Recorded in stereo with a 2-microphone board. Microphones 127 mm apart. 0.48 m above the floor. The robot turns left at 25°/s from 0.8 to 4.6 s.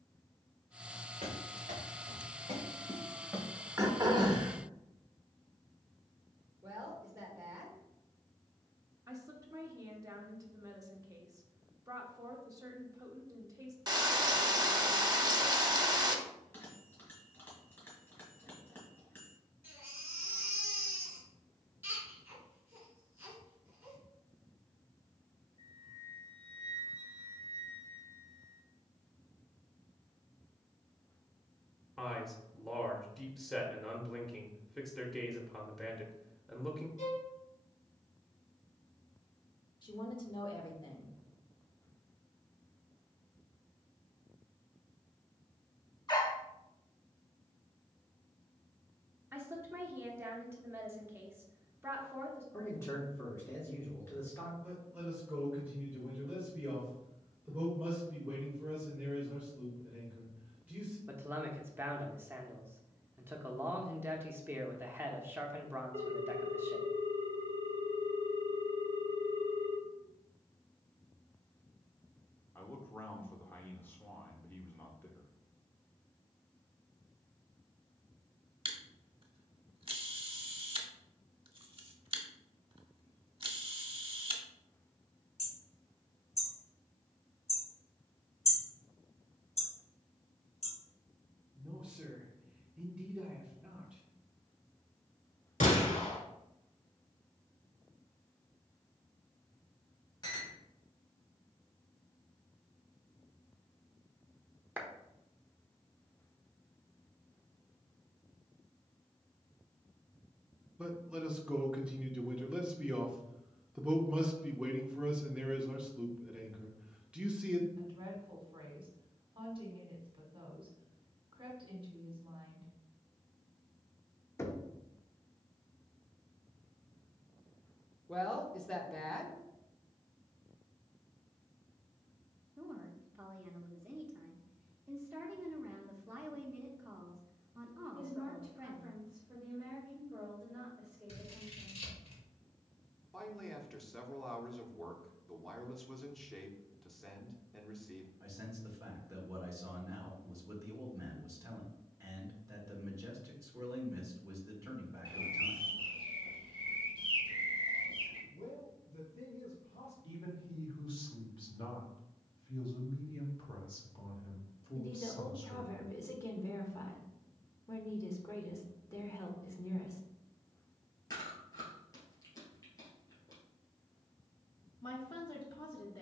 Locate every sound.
1.2 s running footsteps: 75° right (ahead or behind), 2 m; by 3.5 s 5° right (ahead or behind), 2 m
3.8 s throat clearing: 30° right (ahead or behind), 0.7 m; by 4.6 s 40° right (ahead or behind), 0.7 m
6.6 s a woman speaking: 25° right (ahead or behind), 1.6 m
9.1 s a woman speaking: 25° right (ahead or behind), 0.9 m
13.9 s frying: 35° right (ahead or behind), 0.6 m
16.3 s a bell: 20° left (ahead or behind), 1.8 m
19.6 s a baby crying: 15° right (ahead or behind), 2 m
25.6 s a flute: 55° left (ahead or behind), 1.8 m
32.0 s a man speaking: centre (ahead or behind), 0.8 m
37.0 s a violin: 85° left, 1.9 m
39.8 s a woman speaking: 40° left (ahead or behind), 0.9 m
46.1 s a dog barking: 35° left (ahead or behind), 0.6 m
49.3 s a woman speaking: 20° right (ahead or behind), 0.8 m
52.5 s a man speaking: 25° left (ahead or behind), 1.4 m
54.6 s a man speaking: 15° right (ahead or behind), 2.0 m
61.1 s a man speaking: 20° right (ahead or behind), 0.7 m
65.9 s a ringtone: 50° right (ahead or behind), 0.8 m
72.5 s a man speaking: 15° left (ahead or behind), 0.8 m
78.7 s a camera shutter: 45° right (ahead or behind), 0.8 m
85.4 s hammering: 65° left (ahead or behind), 2.5 m
91.5 s a man speaking: 10° right (ahead or behind), 0.8 m
95.6 s a gunshot: 80° left, 1.4 m
100.2 s a clink: 40° left (ahead or behind), 1.5 m
104.8 s a clap: 15° right (ahead or behind), 0.8 m
110.8 s a man speaking: 10° right (ahead or behind), 0.7 m
117.8 s a woman speaking: 45° right (ahead or behind), 1.4 m
124.4 s knocking: 25° left (ahead or behind), 0.6 m
128.1 s a woman speaking: 5° left (ahead or behind), 0.9 m
132.6 s a woman speaking: 20° right (ahead or behind), 0.7 m
137.9 s a woman speaking: 10° right (ahead or behind), 2 m
141.1 s scissors: 65° left (ahead or behind), 2 m
143.1 s a man speaking: centre (ahead or behind), 0.7 m
148.2 s a man speaking: 25° right (ahead or behind), 1.3 m
155.1 s a bird: 35° right (ahead or behind), 1.9 m
158.3 s a man speaking: 65° left (ahead or behind), 2 m
160.0 s a man speaking: 45° left (ahead or behind), 1.3 m
164.8 s a woman speaking: 25° left (ahead or behind), 1.0 m
171.1 s chewing: 30° left (ahead or behind), 2.5 m
174.8 s a woman speaking: 40° left (ahead or behind), 0.8 m